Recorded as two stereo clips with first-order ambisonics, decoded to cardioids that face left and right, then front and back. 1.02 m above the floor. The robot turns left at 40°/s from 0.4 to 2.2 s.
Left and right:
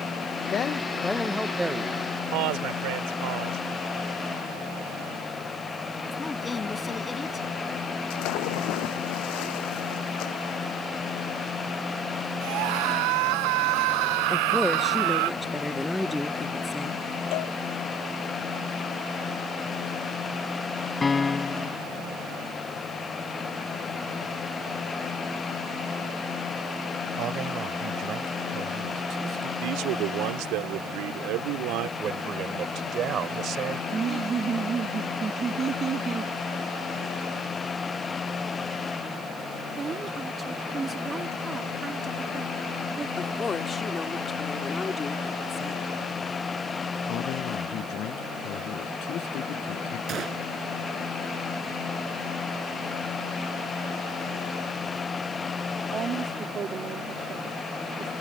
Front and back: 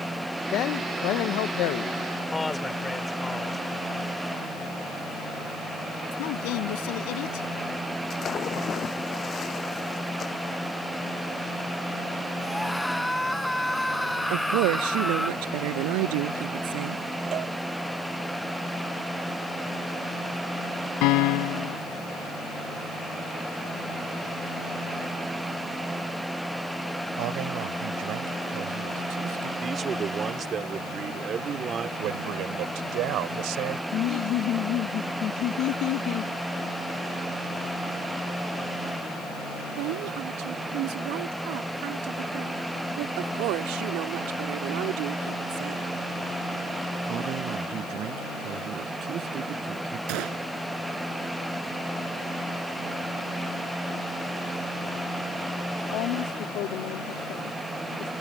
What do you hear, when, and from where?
0.5 s a man speaking: 40° left; by 2.0 s 20° right
2.3 s a man speaking: 80° right
6.1 s a woman speaking: 15° left
8.1 s a splash: 65° left
12.4 s a scream: 90° right
14.3 s a woman speaking: 175° left
17.3 s a cowbell: 120° left
21.0 s a piano: 20° left
27.2 s a man speaking: 145° right
29.6 s a man speaking: 120° right
32.0 s a man speaking: 145° right
33.9 s laughter: 25° right
39.8 s a woman speaking: 165° right
43.2 s a woman speaking: 160° left
47.1 s a man speaking: 130° left
50.1 s a gunshot: 150° right
55.9 s a woman speaking: 30° right